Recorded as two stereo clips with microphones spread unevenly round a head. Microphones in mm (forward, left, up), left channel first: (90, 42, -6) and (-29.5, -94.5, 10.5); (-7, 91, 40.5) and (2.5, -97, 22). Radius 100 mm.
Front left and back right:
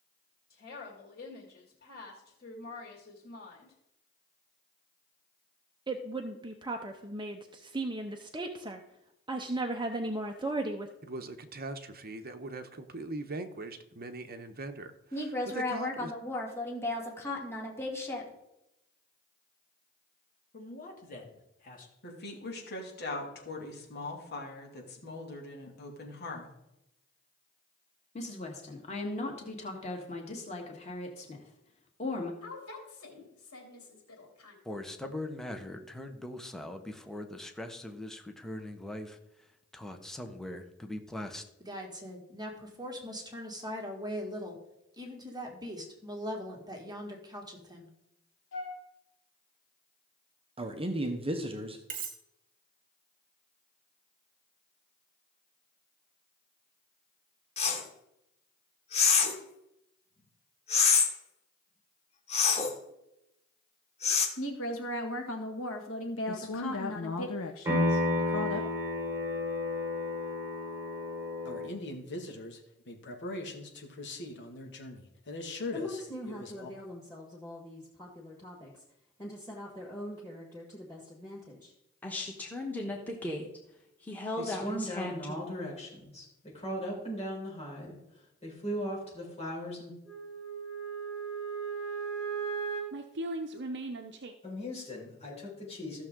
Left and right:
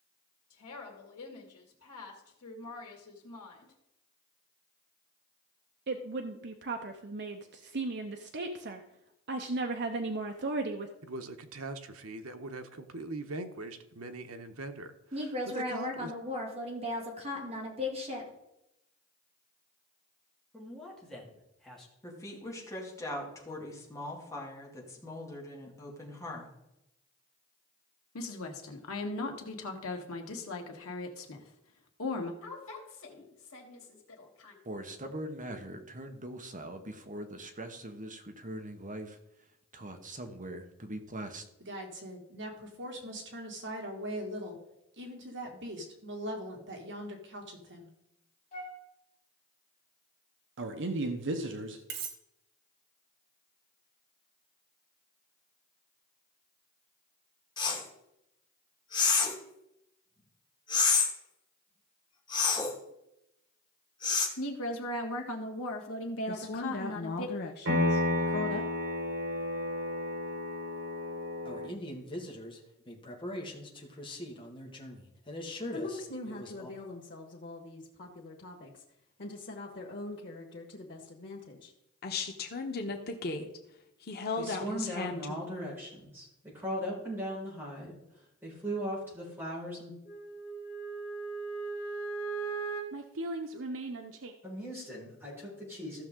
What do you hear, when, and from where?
0.5 s a woman speaking: 90° left, 2 m
5.9 s a woman speaking: 65° right, 0.8 m
11.0 s a man speaking: 100° right, 0.8 m
15.1 s a woman speaking: 30° right, 3 m
20.5 s a man speaking: 5° left, 2.5 m
22.0 s a woman speaking: 20° left, 2.5 m
28.1 s a woman speaking: 110° left, 1.7 m
32.4 s a woman speaking: 70° left, 2.5 m
34.6 s a man speaking: 40° right, 1.1 m
41.6 s a woman speaking: 60° right, 2 m
48.5 s a flute: 35° left, 5 m
50.6 s a man speaking: 70° right, 0.9 m
51.9 s cutlery clinking: 115° right, 1.1 m
57.6 s a whoosh: 65° left, 1.1 m
64.4 s a woman speaking: 75° left, 1.9 m
66.3 s a woman speaking: 55° left, 0.8 m
67.7 s a piano: 55° right, 5 m
71.5 s a man speaking: 25° left, 1.9 m
75.7 s a woman speaking: 125° left, 1.6 m
82.0 s a woman speaking: 130° left, 1.0 m
84.4 s a woman speaking: 5° right, 5 m
90.0 s a flute: 40° left, 4 m
92.9 s a woman speaking: 105° right, 0.7 m
94.4 s a man speaking: 10° right, 5 m